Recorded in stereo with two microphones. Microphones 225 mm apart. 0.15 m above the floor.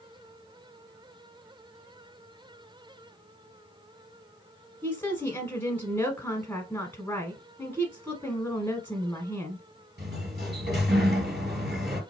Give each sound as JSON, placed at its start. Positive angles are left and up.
{"t": 4.8, "sound": "a woman speaking", "side_deg": 10, "distance_m": 1.1}
{"t": 10.0, "sound": "a sliding door", "side_deg": -50, "distance_m": 2.0}